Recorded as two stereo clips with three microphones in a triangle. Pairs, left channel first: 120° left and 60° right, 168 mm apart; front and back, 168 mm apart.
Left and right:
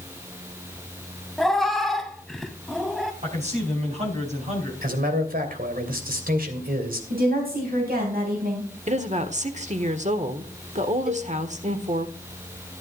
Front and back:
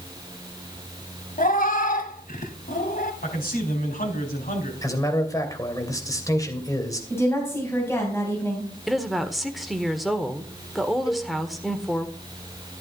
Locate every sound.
1.4 s a cat meowing: 30° left, 1.1 m
3.2 s a man speaking: 20° right, 4 m
4.8 s a man speaking: 65° right, 2.5 m
7.1 s a woman speaking: 75° right, 3.5 m
8.9 s a woman speaking: 90° right, 1.3 m
11.1 s a cowbell: 65° right, 1.9 m